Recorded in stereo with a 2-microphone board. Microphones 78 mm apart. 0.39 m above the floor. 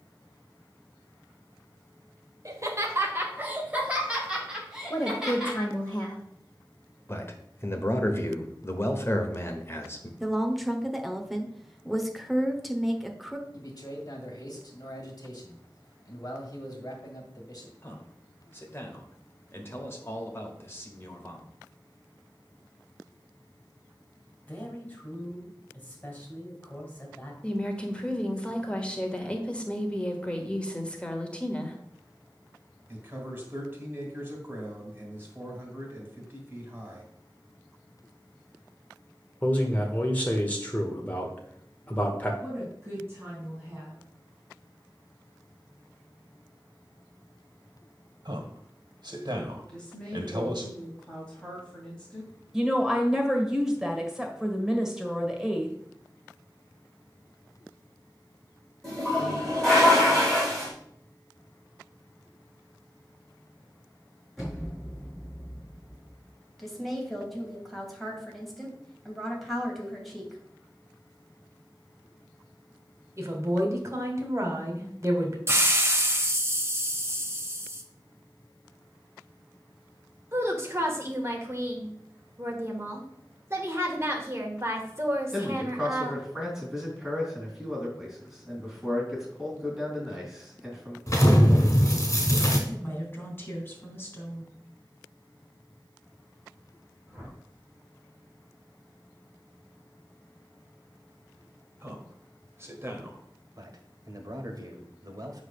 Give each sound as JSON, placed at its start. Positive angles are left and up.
{"t": 2.5, "sound": "laughter", "side_deg": -45, "distance_m": 1.5}
{"t": 4.9, "sound": "a woman speaking", "side_deg": 30, "distance_m": 1.2}
{"t": 7.1, "sound": "a man speaking", "side_deg": 30, "distance_m": 1.1}
{"t": 10.2, "sound": "a woman speaking", "side_deg": 0, "distance_m": 1.0}
{"t": 13.5, "sound": "a man speaking", "side_deg": 50, "distance_m": 1.7}
{"t": 17.8, "sound": "a man speaking", "side_deg": 30, "distance_m": 1.6}
{"t": 24.5, "sound": "a man speaking", "side_deg": 20, "distance_m": 3.0}
{"t": 27.4, "sound": "a woman speaking", "side_deg": 15, "distance_m": 1.3}
{"t": 32.9, "sound": "a man speaking", "side_deg": -25, "distance_m": 2.0}
{"t": 39.4, "sound": "a man speaking", "side_deg": 20, "distance_m": 1.2}
{"t": 42.4, "sound": "a woman speaking", "side_deg": -20, "distance_m": 4.0}
{"t": 48.2, "sound": "a man speaking", "side_deg": -60, "distance_m": 1.6}
{"t": 49.7, "sound": "a woman speaking", "side_deg": 10, "distance_m": 2.0}
{"t": 52.5, "sound": "a woman speaking", "side_deg": -5, "distance_m": 1.6}
{"t": 58.8, "sound": "a toilet flushing", "side_deg": 5, "distance_m": 5.0}
{"t": 64.4, "sound": "an explosion", "side_deg": -5, "distance_m": 3.5}
{"t": 66.6, "sound": "a woman speaking", "side_deg": 0, "distance_m": 2.5}
{"t": 73.2, "sound": "a woman speaking", "side_deg": -40, "distance_m": 2.0}
{"t": 75.5, "sound": "a hiss", "side_deg": -35, "distance_m": 0.8}
{"t": 80.3, "sound": "a woman speaking", "side_deg": -35, "distance_m": 1.5}
{"t": 85.3, "sound": "a man speaking", "side_deg": -5, "distance_m": 3.5}
{"t": 91.1, "sound": "an explosion", "side_deg": 40, "distance_m": 1.8}
{"t": 92.7, "sound": "a woman speaking", "side_deg": 25, "distance_m": 3.0}
{"t": 97.1, "sound": "a whoosh", "side_deg": -20, "distance_m": 3.5}
{"t": 101.8, "sound": "a man speaking", "side_deg": -35, "distance_m": 1.7}
{"t": 103.6, "sound": "a man speaking", "side_deg": -50, "distance_m": 1.4}